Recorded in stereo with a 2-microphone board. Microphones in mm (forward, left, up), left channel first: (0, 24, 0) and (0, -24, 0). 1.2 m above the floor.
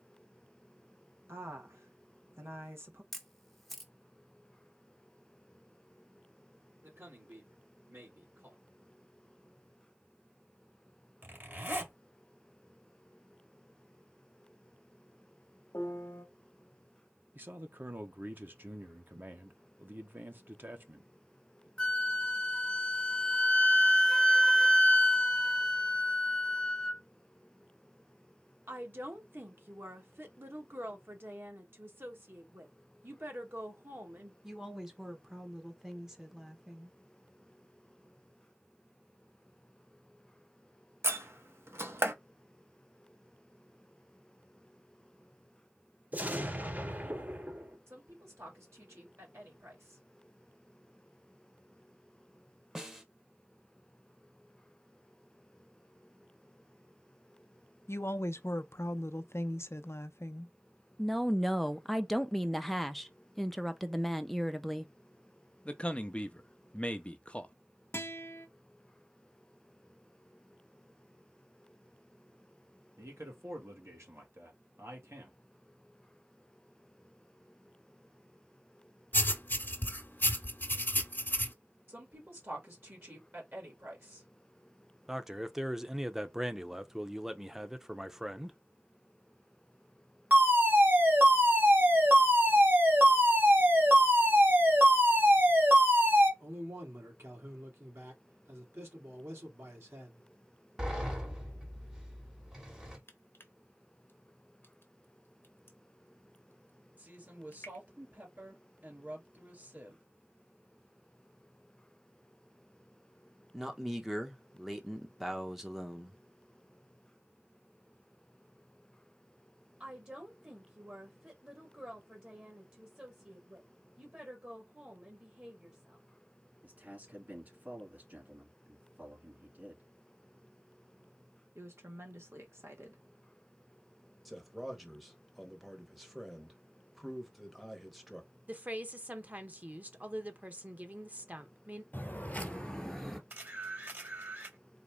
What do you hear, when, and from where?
1.3 s a woman speaking: 65° right (ahead or behind), 1.3 m
3.1 s a camera shutter: 5° left (ahead or behind), 0.9 m
6.8 s a man speaking: 65° right (ahead or behind), 2.5 m
11.2 s a zipper: 50° right (ahead or behind), 2.5 m
15.7 s a piano: 60° left (ahead or behind), 1.0 m
17.4 s a man speaking: 45° right (ahead or behind), 0.9 m
21.8 s a flute: 15° left (ahead or behind), 0.7 m
28.7 s a woman speaking: 50° right (ahead or behind), 1.3 m
34.4 s a woman speaking: 10° right (ahead or behind), 1.2 m
41.0 s a door slam: 65° right (ahead or behind), 0.9 m
46.1 s an explosion: 40° right (ahead or behind), 2.5 m
47.9 s a woman speaking: 80° right, 3 m
52.8 s a snare drum: 10° right (ahead or behind), 0.9 m
57.9 s a woman speaking: 65° left (ahead or behind), 0.5 m
61.0 s a woman speaking: 5° left (ahead or behind), 0.6 m
65.7 s a man speaking: 25° left (ahead or behind), 0.7 m
67.9 s a guitar: 60° left (ahead or behind), 1.0 m
73.0 s a man speaking: 75° right (ahead or behind), 1.9 m
79.1 s writing: 45° left (ahead or behind), 1.0 m
81.9 s a woman speaking: 55° right (ahead or behind), 2.5 m
85.1 s a man speaking: 10° right (ahead or behind), 0.6 m
90.3 s a fire alarm: 40° right (ahead or behind), 1.4 m
96.4 s a man speaking: 65° right (ahead or behind), 2 m
100.8 s a sliding door: 15° right (ahead or behind), 1.7 m
103.1 s crushing: 55° left (ahead or behind), 0.8 m
107.0 s a woman speaking: 40° right (ahead or behind), 3 m
113.5 s a man speaking: 5° right (ahead or behind), 1.0 m
119.8 s a woman speaking: 35° right (ahead or behind), 1.3 m
126.6 s a man speaking: 40° right (ahead or behind), 2.5 m
131.6 s a woman speaking: 65° right (ahead or behind), 1.8 m
134.2 s a man speaking: centre (ahead or behind), 1.3 m
138.5 s a woman speaking: 35° right (ahead or behind), 0.9 m
141.9 s footsteps: 40° left (ahead or behind), 1.4 m; by 143.2 s 5° right (ahead or behind), 1.2 m
143.3 s a camera shutter: 55° right (ahead or behind), 2.5 m